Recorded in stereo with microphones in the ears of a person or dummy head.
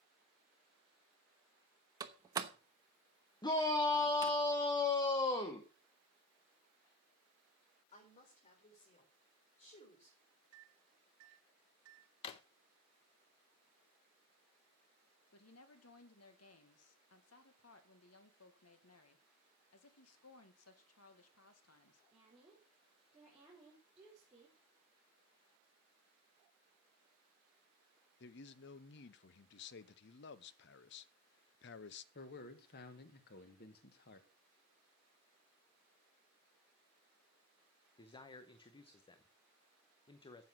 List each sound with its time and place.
2.0 s a door slam: 25° right (ahead or behind), 1.0 m
3.4 s a shout: 20° left (ahead or behind), 1.4 m
7.9 s a woman speaking: 35° left (ahead or behind), 4 m
10.5 s a microwave: 75° right (ahead or behind), 1.1 m
12.2 s a drawer: 30° left (ahead or behind), 0.6 m
15.3 s a woman speaking: 80° left, 1.8 m
22.1 s a woman speaking: 15° right (ahead or behind), 4 m
28.2 s a man speaking: 55° left (ahead or behind), 0.7 m
32.1 s a man speaking: 50° left (ahead or behind), 1.5 m
38.0 s a man speaking: 25° left (ahead or behind), 0.8 m